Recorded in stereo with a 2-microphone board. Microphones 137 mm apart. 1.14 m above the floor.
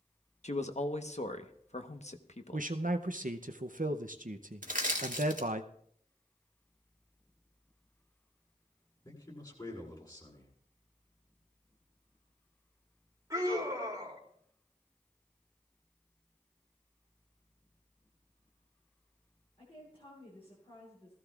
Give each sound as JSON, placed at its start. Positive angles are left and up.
{"t": 0.4, "sound": "a man speaking", "side_deg": 55, "distance_m": 1.0}
{"t": 2.5, "sound": "a man speaking", "side_deg": -80, "distance_m": 0.7}
{"t": 4.6, "sound": "crushing", "side_deg": -75, "distance_m": 1.6}
{"t": 9.1, "sound": "a man speaking", "side_deg": 30, "distance_m": 9.0}
{"t": 13.3, "sound": "a scream", "side_deg": -25, "distance_m": 3.0}
{"t": 19.6, "sound": "a woman speaking", "side_deg": 45, "distance_m": 10.0}